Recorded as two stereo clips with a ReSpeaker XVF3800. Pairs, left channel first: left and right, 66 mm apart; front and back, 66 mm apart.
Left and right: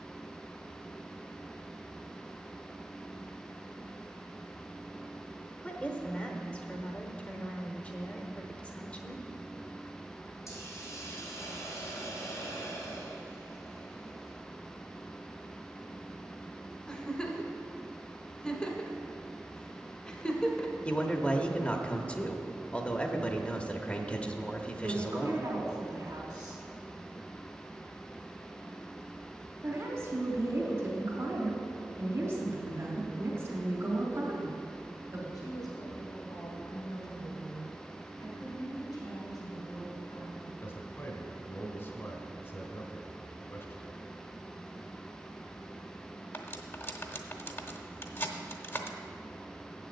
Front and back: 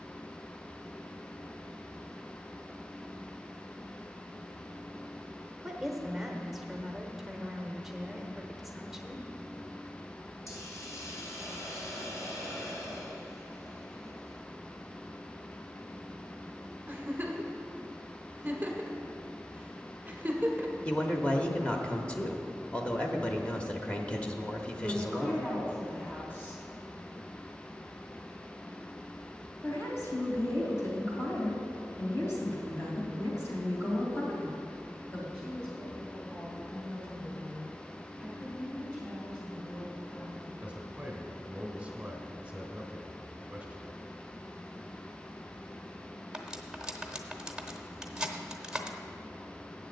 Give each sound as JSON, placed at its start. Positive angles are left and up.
{"t": 5.6, "sound": "a woman speaking", "azimuth_deg": 100, "distance_m": 1.0}
{"t": 10.5, "sound": "a hiss", "azimuth_deg": 45, "distance_m": 2.5}
{"t": 16.9, "sound": "a giggle", "azimuth_deg": 150, "distance_m": 1.2}
{"t": 20.9, "sound": "a man speaking", "azimuth_deg": 45, "distance_m": 0.9}
{"t": 24.8, "sound": "a woman speaking", "azimuth_deg": -50, "distance_m": 3.0}
{"t": 29.6, "sound": "a woman speaking", "azimuth_deg": -45, "distance_m": 3.0}
{"t": 35.3, "sound": "a woman speaking", "azimuth_deg": 75, "distance_m": 4.0}
{"t": 40.6, "sound": "a man speaking", "azimuth_deg": 120, "distance_m": 1.2}
{"t": 46.3, "sound": "cutlery clinking", "azimuth_deg": 110, "distance_m": 0.7}